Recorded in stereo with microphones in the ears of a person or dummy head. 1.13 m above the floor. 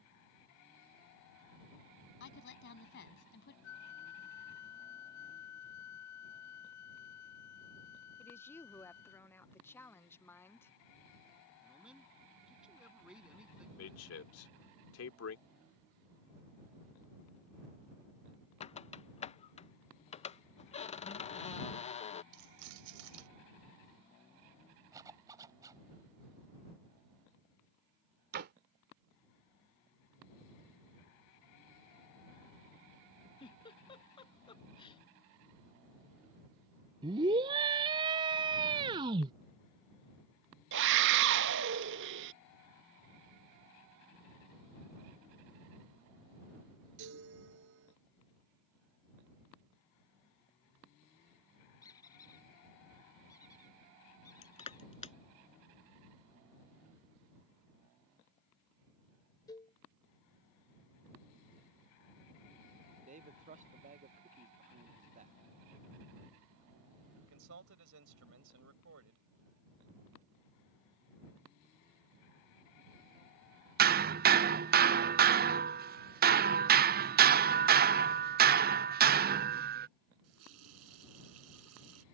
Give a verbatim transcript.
I could let down the fence and put... It is you who have thrown out the challenge, mind. Gentlemen, did you ever read anything? Midships. Tapering. David thrust the bag of cookies behind his back. Consulted his instruments and recorded.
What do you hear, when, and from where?
2.2 s a woman speaking: 65° left (ahead or behind); by 3.5 s 60° left (ahead or behind)
3.6 s a flute: 60° left (ahead or behind)
8.2 s a woman speaking: 10° left (ahead or behind)
11.6 s a man speaking: 5° right (ahead or behind)
13.8 s a man speaking: 80° left
18.6 s a squeak: 35° left (ahead or behind)
22.3 s keys jangling: 75° right (ahead or behind)
24.9 s a zipper: 15° right (ahead or behind)
28.3 s a door slam: 55° right (ahead or behind)
33.4 s a giggle: 30° left (ahead or behind)
37.0 s a scream: 25° right (ahead or behind)
40.7 s a scream: 65° right (ahead or behind)
47.0 s a chime: 70° right (ahead or behind)
51.8 s a squeak: 20° left (ahead or behind)
54.4 s crushing: 35° left (ahead or behind)
59.5 s a cowbell: 20° left (ahead or behind)
63.0 s a man speaking: 40° right (ahead or behind)
67.2 s a man speaking: 75° right (ahead or behind)
73.8 s hammering: 45° right (ahead or behind)
80.2 s a running tap: 85° right